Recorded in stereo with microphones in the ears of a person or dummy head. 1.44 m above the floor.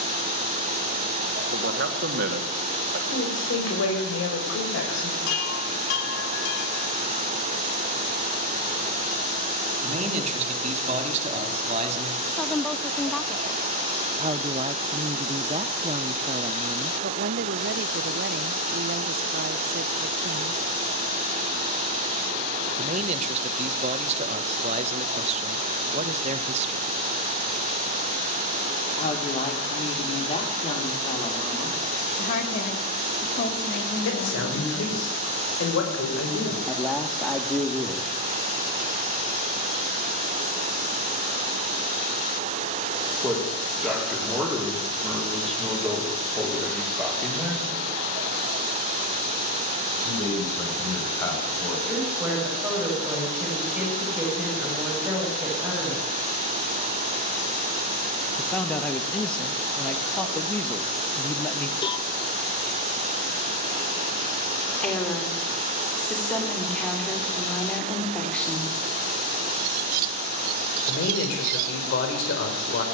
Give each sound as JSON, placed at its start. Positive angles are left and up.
{"t": 1.5, "sound": "a man speaking", "side_deg": -60, "distance_m": 2.5}
{"t": 3.1, "sound": "a woman speaking", "side_deg": 80, "distance_m": 7.5}
{"t": 5.3, "sound": "a chime", "side_deg": 70, "distance_m": 1.9}
{"t": 9.8, "sound": "a man speaking", "side_deg": -40, "distance_m": 3.5}
{"t": 12.3, "sound": "a woman speaking", "side_deg": 5, "distance_m": 0.6}
{"t": 14.2, "sound": "a woman speaking", "side_deg": -30, "distance_m": 0.8}
{"t": 17.0, "sound": "a woman speaking", "side_deg": -60, "distance_m": 0.7}
{"t": 22.8, "sound": "a man speaking", "side_deg": -40, "distance_m": 1.6}
{"t": 28.9, "sound": "a woman speaking", "side_deg": 40, "distance_m": 4.5}
{"t": 32.2, "sound": "a woman speaking", "side_deg": 50, "distance_m": 3.5}
{"t": 34.0, "sound": "a man speaking", "side_deg": 80, "distance_m": 6.5}
{"t": 36.7, "sound": "a man speaking", "side_deg": 5, "distance_m": 2.0}
{"t": 43.2, "sound": "a man speaking", "side_deg": 0, "distance_m": 5.0}
{"t": 49.9, "sound": "a man speaking", "side_deg": 15, "distance_m": 9.5}
{"t": 51.9, "sound": "a woman speaking", "side_deg": -10, "distance_m": 9.0}
{"t": 58.4, "sound": "a man speaking", "side_deg": 10, "distance_m": 1.6}
{"t": 61.8, "sound": "a cowbell", "side_deg": 25, "distance_m": 0.7}
{"t": 64.8, "sound": "a woman speaking", "side_deg": 5, "distance_m": 3.5}
{"t": 69.5, "sound": "cutlery clinking", "side_deg": -50, "distance_m": 0.9}
{"t": 70.8, "sound": "a man speaking", "side_deg": 60, "distance_m": 4.5}